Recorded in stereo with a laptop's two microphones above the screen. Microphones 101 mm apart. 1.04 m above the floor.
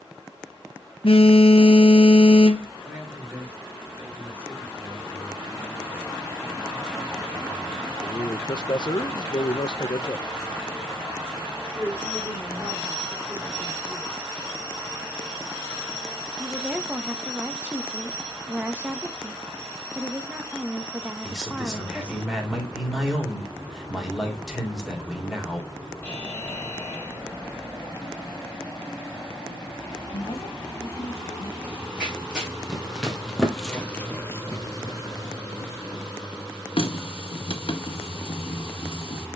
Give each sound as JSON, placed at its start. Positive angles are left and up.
{"t": 1.0, "sound": "a phone buzzing", "side_deg": 65, "distance_m": 0.9}
{"t": 2.8, "sound": "a man speaking", "side_deg": -15, "distance_m": 3.0}
{"t": 8.0, "sound": "a man speaking", "side_deg": 50, "distance_m": 1.0}
{"t": 11.8, "sound": "a woman speaking", "side_deg": -15, "distance_m": 2.5}
{"t": 16.4, "sound": "a woman speaking", "side_deg": -15, "distance_m": 0.9}
{"t": 21.2, "sound": "a man speaking", "side_deg": -5, "distance_m": 2.5}
{"t": 26.0, "sound": "a buzzer", "side_deg": 20, "distance_m": 3.0}
{"t": 30.1, "sound": "a woman speaking", "side_deg": 75, "distance_m": 2.0}
{"t": 31.6, "sound": "running footsteps", "side_deg": -10, "distance_m": 4.0}
{"t": 36.8, "sound": "a running tap", "side_deg": 65, "distance_m": 1.5}